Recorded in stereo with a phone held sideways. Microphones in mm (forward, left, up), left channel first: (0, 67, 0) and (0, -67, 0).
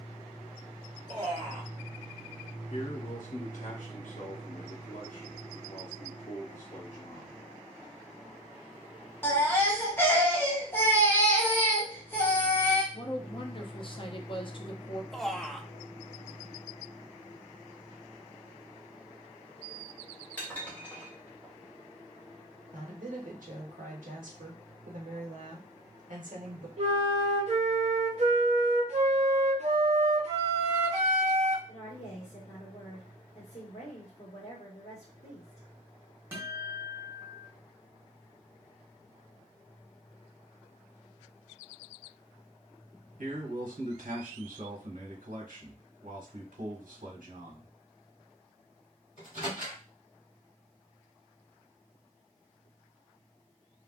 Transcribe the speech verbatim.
Oh. Here, Wilson detached himself from his reflection whilst he pulled the sledge on. What a wonderful sight it was to the poor... Oh. Not a bit of it, Joe, cried Jasper with a merry laugh, and setting... Thénardier said not a word, and seemed ready for whatever the rest pleased. Here, Wilson detached himself and made a collection, whilst we pulled the sledge on.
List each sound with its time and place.
1.1 s a man speaking: 60° right (ahead or behind), 1.2 m
2.7 s a man speaking: 75° left (ahead or behind), 1.0 m
9.2 s a baby crying: 15° left (ahead or behind), 1.0 m
12.9 s a woman speaking: 40° left (ahead or behind), 0.5 m
15.1 s a man speaking: 5° left (ahead or behind), 0.6 m
20.4 s dishes clattering: 10° left (ahead or behind), 1.4 m
22.7 s a woman speaking: 85° right, 1.2 m
26.8 s a flute: 60° right (ahead or behind), 0.7 m
31.7 s a woman speaking: 60° left (ahead or behind), 1.6 m
36.3 s a guitar: 20° right (ahead or behind), 1.1 m
43.2 s a man speaking: 85° right, 1.4 m
49.2 s a microwave: 75° left (ahead or behind), 2.0 m